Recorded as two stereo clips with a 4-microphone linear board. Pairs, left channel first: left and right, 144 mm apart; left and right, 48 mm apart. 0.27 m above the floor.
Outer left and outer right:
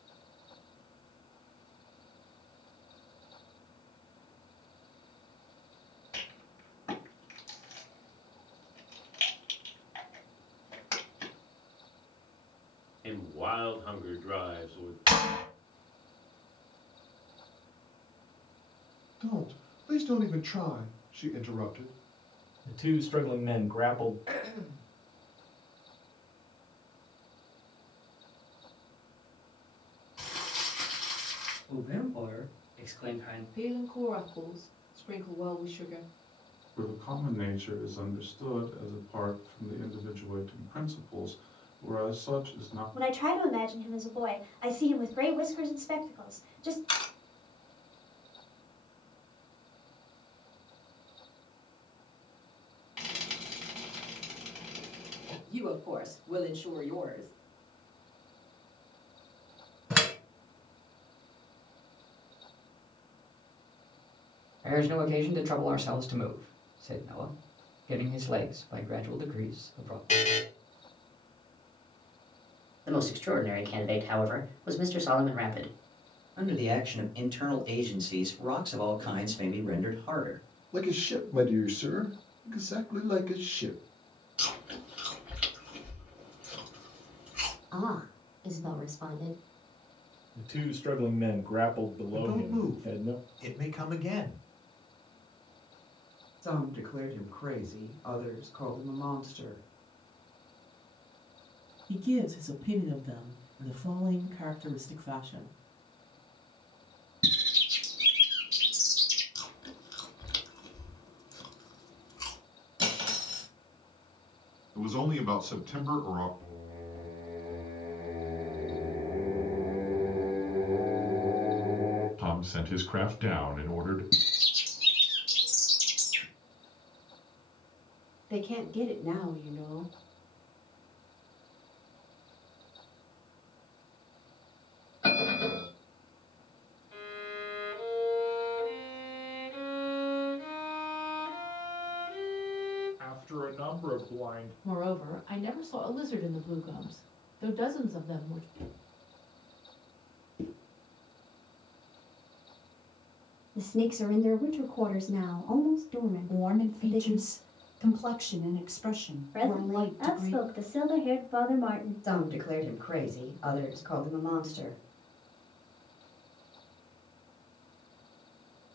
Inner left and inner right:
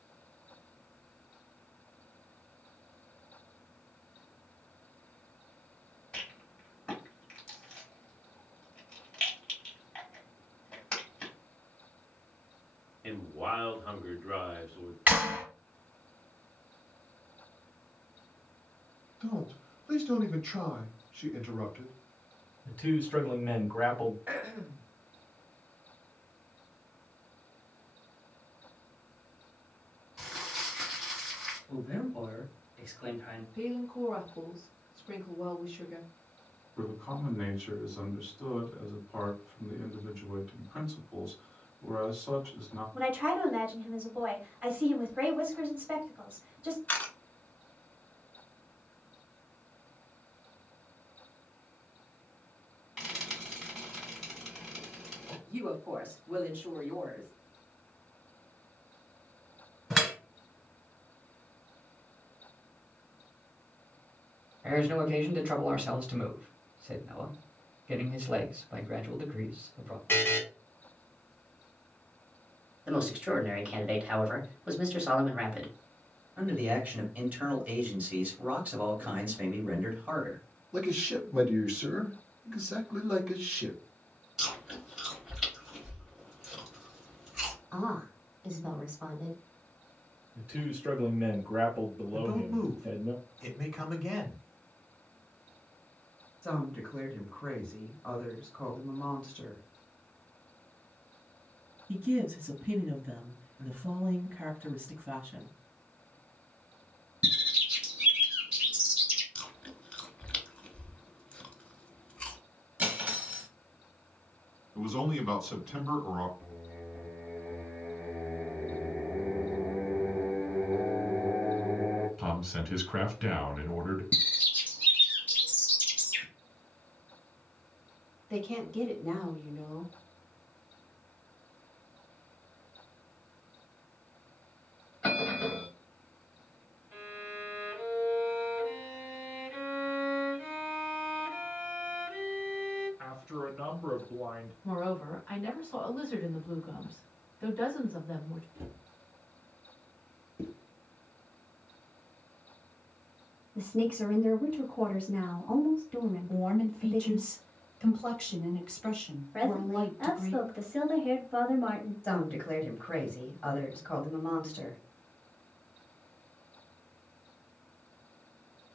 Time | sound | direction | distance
6.1 | a rattle | 20° left (ahead or behind) | 1.3 m
13.0 | a man speaking | 5° left (ahead or behind) | 1.4 m
15.1 | a clap | 30° right (ahead or behind) | 1.4 m
19.2 | a man speaking | 5° left (ahead or behind) | 1.0 m
22.6 | a man speaking | 35° left (ahead or behind) | 1.5 m
24.3 | throat clearing | 40° right (ahead or behind) | 0.7 m
30.2 | crumpling | 5° right (ahead or behind) | 2.0 m
31.7 | a man speaking | 20° left (ahead or behind) | 1.8 m
33.5 | a woman speaking | 5° left (ahead or behind) | 1.1 m
36.8 | a man speaking | 5° right (ahead or behind) | 1.7 m
42.9 | a woman speaking | 30° right (ahead or behind) | 1.2 m
46.9 | a camera shutter | 35° left (ahead or behind) | 0.6 m
53.0 | frying | centre (ahead or behind) | 1.8 m
55.5 | a woman speaking | 35° right (ahead or behind) | 1.7 m
59.9 | dripping | centre (ahead or behind) | 1.3 m
64.6 | a man speaking | 25° right (ahead or behind) | 1.1 m
70.1 | a buzzer | 55° left (ahead or behind) | 0.7 m
72.9 | a man speaking | 20° right (ahead or behind) | 1.0 m
76.4 | a man speaking | 30° right (ahead or behind) | 1.1 m
80.7 | a man speaking | 15° right (ahead or behind) | 1.8 m
84.4 | chewing | 10° right (ahead or behind) | 1.5 m
87.7 | a woman speaking | 15° right (ahead or behind) | 1.2 m
90.3 | a man speaking | 35° right (ahead or behind) | 1.6 m
92.1 | a man speaking | centre (ahead or behind) | 1.1 m
96.4 | a woman speaking | 20° left (ahead or behind) | 1.6 m
101.9 | a woman speaking | 45° right (ahead or behind) | 2 m
107.2 | a bird | 20° right (ahead or behind) | 1.4 m
109.3 | chewing | 25° left (ahead or behind) | 0.6 m
112.8 | cutlery clinking | 35° right (ahead or behind) | 0.8 m
114.8 | a man speaking | 10° right (ahead or behind) | 2.0 m
116.4 | singing | 30° right (ahead or behind) | 1.0 m
122.2 | a man speaking | 10° right (ahead or behind) | 1.1 m
124.1 | a bird | 40° left (ahead or behind) | 1.6 m
128.3 | a woman speaking | 10° left (ahead or behind) | 1.0 m
135.0 | a bell | 25° left (ahead or behind) | 1.0 m
136.9 | a violin | 30° right (ahead or behind) | 2 m
143.0 | a man speaking | 10° right (ahead or behind) | 1.5 m
144.6 | a woman speaking | 35° left (ahead or behind) | 1.3 m
148.6 | a cupboard door | 65° right (ahead or behind) | 1.4 m
150.4 | a zipper | 55° left (ahead or behind) | 1.0 m
153.6 | a woman speaking | 30° left (ahead or behind) | 1.1 m
156.3 | a woman speaking | 20° left (ahead or behind) | 0.9 m
159.3 | a woman speaking | 10° right (ahead or behind) | 1.1 m
162.0 | a woman speaking | 25° left (ahead or behind) | 1.5 m